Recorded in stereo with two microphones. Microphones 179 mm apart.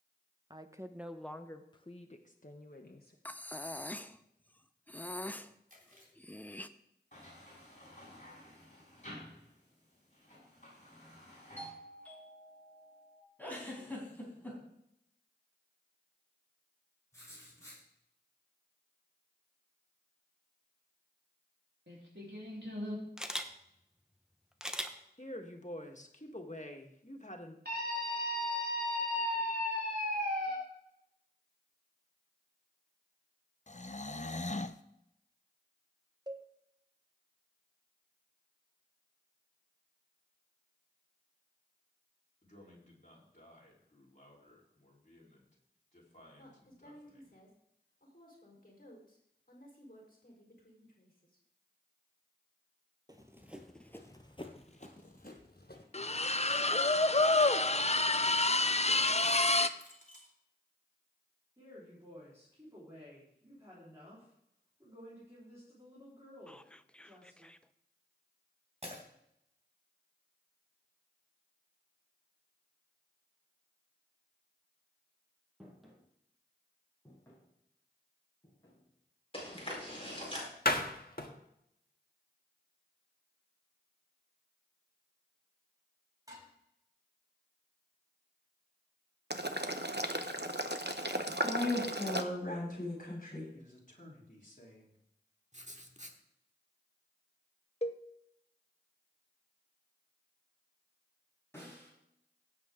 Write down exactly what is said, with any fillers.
I could no longer plead extenuating circumstances. It's beginning to look... Here, you boys, keep away. You've had an... The drumming did not die. It grew louder, more vehement, defiant but, and as deafening. Darrington says, a horse won't get oats unless he works steady between the traces. Here, you boys, keep away. You've had enough. We're going to give this to the little girl. Oh, Bless her. Terror ran through the country. It is eternity saying.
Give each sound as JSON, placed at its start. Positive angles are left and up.
{"t": 0.5, "sound": "a woman speaking", "side_deg": -25, "distance_m": 0.9}
{"t": 3.2, "sound": "breathing", "side_deg": 10, "distance_m": 0.5}
{"t": 5.7, "sound": "chewing", "side_deg": -50, "distance_m": 4.0}
{"t": 7.1, "sound": "a sliding door", "side_deg": 40, "distance_m": 7.5}
{"t": 11.6, "sound": "a doorbell", "side_deg": 10, "distance_m": 3.0}
{"t": 13.4, "sound": "a giggle", "side_deg": 10, "distance_m": 4.0}
{"t": 17.1, "sound": "writing", "side_deg": 15, "distance_m": 7.5}
{"t": 21.9, "sound": "singing", "side_deg": -80, "distance_m": 3.5}
{"t": 23.2, "sound": "a camera shutter", "side_deg": -5, "distance_m": 1.0}
{"t": 25.2, "sound": "a woman speaking", "side_deg": 45, "distance_m": 1.6}
{"t": 27.6, "sound": "a scream", "side_deg": -60, "distance_m": 3.0}
{"t": 33.7, "sound": "snoring", "side_deg": 40, "distance_m": 0.5}
{"t": 36.3, "sound": "a cowbell", "side_deg": -25, "distance_m": 1.1}
{"t": 42.4, "sound": "a man speaking", "side_deg": 45, "distance_m": 4.0}
{"t": 46.4, "sound": "a woman speaking", "side_deg": 55, "distance_m": 4.5}
{"t": 53.1, "sound": "running footsteps", "side_deg": -20, "distance_m": 1.9}
{"t": 55.9, "sound": "a splash", "side_deg": 35, "distance_m": 0.5}
{"t": 59.8, "sound": "a clink", "side_deg": 45, "distance_m": 2.5}
{"t": 61.6, "sound": "a woman speaking", "side_deg": -15, "distance_m": 4.5}
{"t": 66.5, "sound": "whispering", "side_deg": 5, "distance_m": 0.6}
{"t": 68.8, "sound": "breaking glass", "side_deg": -35, "distance_m": 3.0}
{"t": 75.6, "sound": "footsteps", "side_deg": -5, "distance_m": 3.0}
{"t": 79.3, "sound": "chewing", "side_deg": 30, "distance_m": 4.5}
{"t": 80.7, "sound": "a door slam", "side_deg": 55, "distance_m": 1.5}
{"t": 86.3, "sound": "dishes clattering", "side_deg": -20, "distance_m": 5.0}
{"t": 89.3, "sound": "boiling", "side_deg": -70, "distance_m": 0.8}
{"t": 91.2, "sound": "a woman speaking", "side_deg": 45, "distance_m": 8.5}
{"t": 93.5, "sound": "a man speaking", "side_deg": 45, "distance_m": 3.5}
{"t": 95.5, "sound": "writing", "side_deg": -40, "distance_m": 1.3}
{"t": 97.8, "sound": "a cowbell", "side_deg": 35, "distance_m": 0.7}
{"t": 101.5, "sound": "a snare drum", "side_deg": 15, "distance_m": 7.5}